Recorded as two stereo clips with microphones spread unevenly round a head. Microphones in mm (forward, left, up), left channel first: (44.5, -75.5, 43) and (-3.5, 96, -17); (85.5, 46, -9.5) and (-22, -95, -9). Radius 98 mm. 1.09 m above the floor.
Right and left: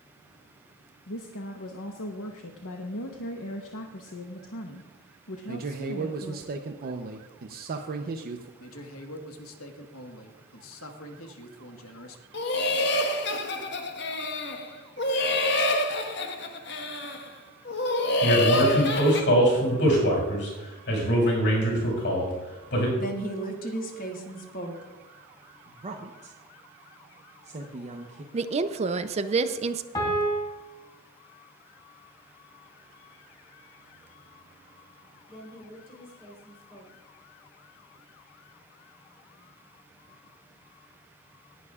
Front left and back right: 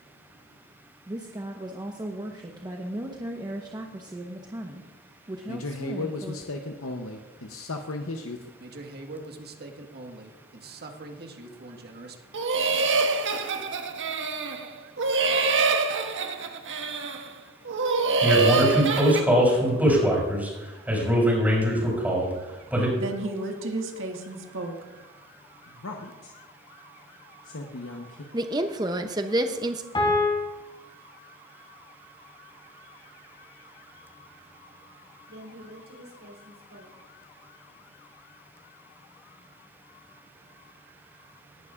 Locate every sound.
1.1 s a woman speaking: 60° right, 1.0 m
5.5 s a man speaking: 75° left, 0.8 m
8.6 s a man speaking: 100° right, 1.5 m
12.3 s laughter: 115° right, 1.4 m
18.2 s a man speaking: 45° right, 6.5 m
23.0 s a woman speaking: 125° right, 1.8 m
25.7 s a woman speaking: 55° left, 1.0 m
28.3 s a woman speaking: 160° left, 0.6 m
29.9 s a piano: 10° right, 3 m
35.3 s a woman speaking: 155° right, 4 m